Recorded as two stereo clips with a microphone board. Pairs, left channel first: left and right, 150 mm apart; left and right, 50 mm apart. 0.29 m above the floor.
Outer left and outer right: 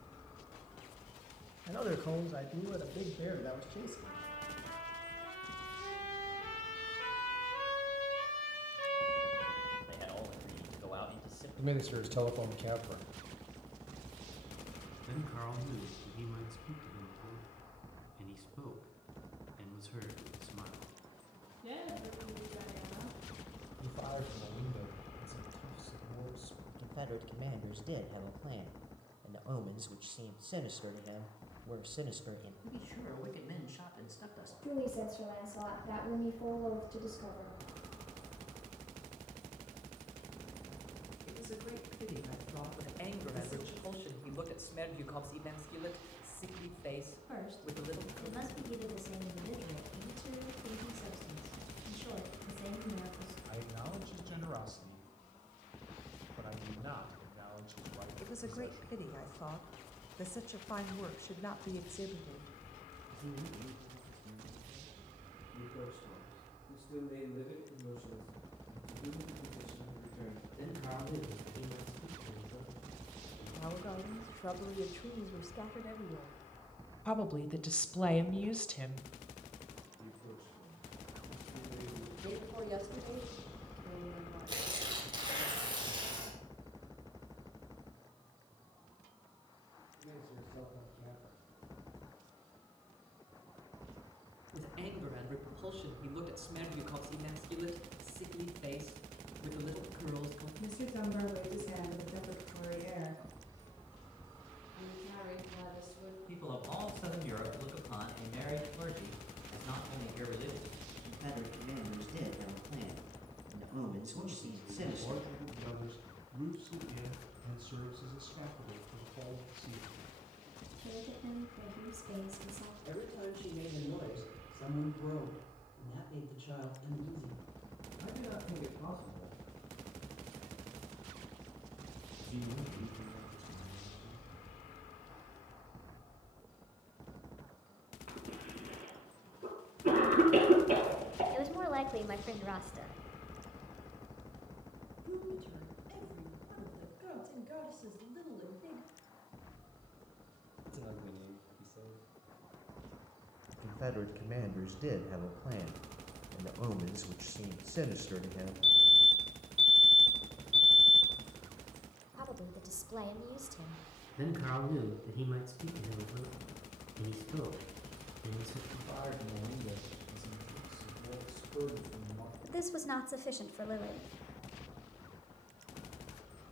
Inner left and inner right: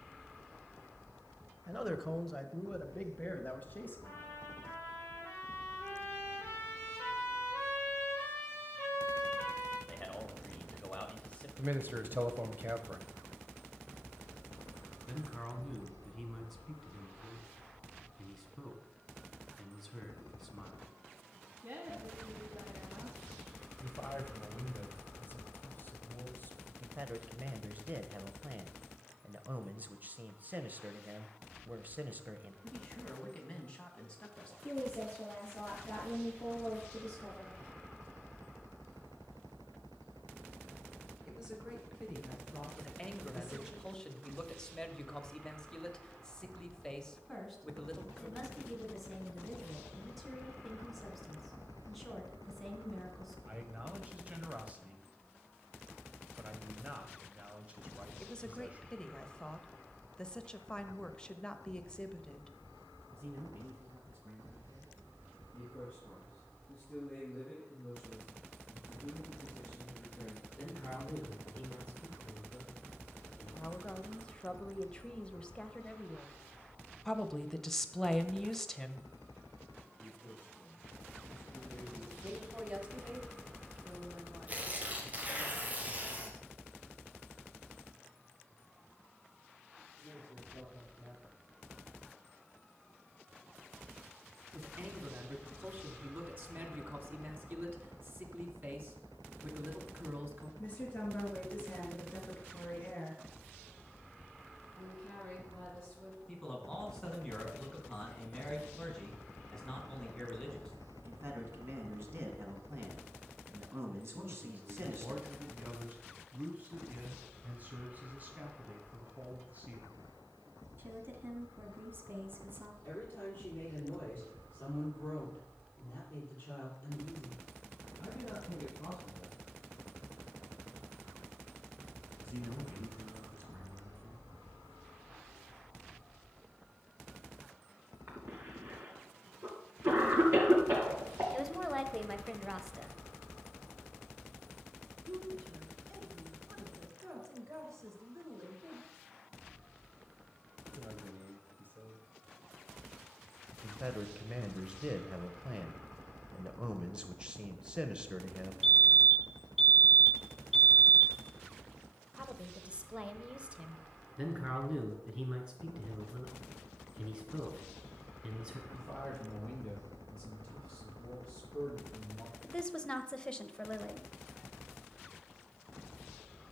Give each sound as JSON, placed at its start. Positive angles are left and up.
{"t": 1.7, "sound": "a man speaking", "side_deg": -15, "distance_m": 1.0}
{"t": 4.0, "sound": "a trumpet", "side_deg": 45, "distance_m": 5.5}
{"t": 9.9, "sound": "a man speaking", "side_deg": 25, "distance_m": 1.6}
{"t": 11.6, "sound": "a man speaking", "side_deg": -40, "distance_m": 1.1}
{"t": 15.1, "sound": "a man speaking", "side_deg": 5, "distance_m": 2.0}
{"t": 21.6, "sound": "a woman speaking", "side_deg": -45, "distance_m": 2.5}
{"t": 23.8, "sound": "a man speaking", "side_deg": 45, "distance_m": 1.6}
{"t": 26.7, "sound": "a man speaking", "side_deg": -35, "distance_m": 1.0}
{"t": 32.6, "sound": "a man speaking", "side_deg": 20, "distance_m": 2.5}
{"t": 34.6, "sound": "a woman speaking", "side_deg": 25, "distance_m": 6.5}
{"t": 41.2, "sound": "a woman speaking", "side_deg": -15, "distance_m": 4.0}
{"t": 42.8, "sound": "a man speaking", "side_deg": 15, "distance_m": 1.3}
{"t": 47.3, "sound": "a woman speaking", "side_deg": 0, "distance_m": 3.0}
{"t": 53.5, "sound": "a man speaking", "side_deg": -30, "distance_m": 1.8}
{"t": 58.2, "sound": "a woman speaking", "side_deg": 20, "distance_m": 0.9}
{"t": 63.1, "sound": "a man speaking", "side_deg": -60, "distance_m": 1.8}
{"t": 65.5, "sound": "a man speaking", "side_deg": 25, "distance_m": 4.5}
{"t": 70.6, "sound": "a man speaking", "side_deg": 20, "distance_m": 8.5}
{"t": 73.6, "sound": "a woman speaking", "side_deg": 20, "distance_m": 1.1}
{"t": 77.0, "sound": "a woman speaking", "side_deg": 10, "distance_m": 1.0}
{"t": 80.0, "sound": "a man speaking", "side_deg": 25, "distance_m": 5.5}
{"t": 82.2, "sound": "a woman speaking", "side_deg": -25, "distance_m": 1.8}
{"t": 84.5, "sound": "tearing paper", "side_deg": -30, "distance_m": 3.0}
{"t": 90.0, "sound": "a man speaking", "side_deg": 40, "distance_m": 5.5}
{"t": 94.5, "sound": "a man speaking", "side_deg": -45, "distance_m": 2.5}
{"t": 100.6, "sound": "a woman speaking", "side_deg": 30, "distance_m": 4.5}
{"t": 104.8, "sound": "a woman speaking", "side_deg": 25, "distance_m": 7.5}
{"t": 106.3, "sound": "a man speaking", "side_deg": 10, "distance_m": 3.5}
{"t": 111.0, "sound": "a man speaking", "side_deg": -55, "distance_m": 2.5}
{"t": 114.1, "sound": "a man speaking", "side_deg": -35, "distance_m": 1.8}
{"t": 120.8, "sound": "a woman speaking", "side_deg": -45, "distance_m": 2.0}
{"t": 122.8, "sound": "a woman speaking", "side_deg": 35, "distance_m": 8.0}
{"t": 128.0, "sound": "a man speaking", "side_deg": 15, "distance_m": 8.0}
{"t": 132.2, "sound": "a man speaking", "side_deg": -50, "distance_m": 4.0}
{"t": 138.1, "sound": "a cough", "side_deg": -65, "distance_m": 2.5}
{"t": 141.3, "sound": "a woman speaking", "side_deg": -5, "distance_m": 1.1}
{"t": 145.0, "sound": "a woman speaking", "side_deg": -70, "distance_m": 3.5}
{"t": 150.7, "sound": "a man speaking", "side_deg": -40, "distance_m": 1.5}
{"t": 153.5, "sound": "a man speaking", "side_deg": -20, "distance_m": 0.9}
{"t": 158.6, "sound": "a fire alarm", "side_deg": 0, "distance_m": 2.0}
{"t": 162.2, "sound": "a woman speaking", "side_deg": -25, "distance_m": 0.9}
{"t": 164.2, "sound": "a man speaking", "side_deg": -20, "distance_m": 3.0}
{"t": 168.7, "sound": "a man speaking", "side_deg": 25, "distance_m": 5.0}
{"t": 172.4, "sound": "a woman speaking", "side_deg": 20, "distance_m": 0.9}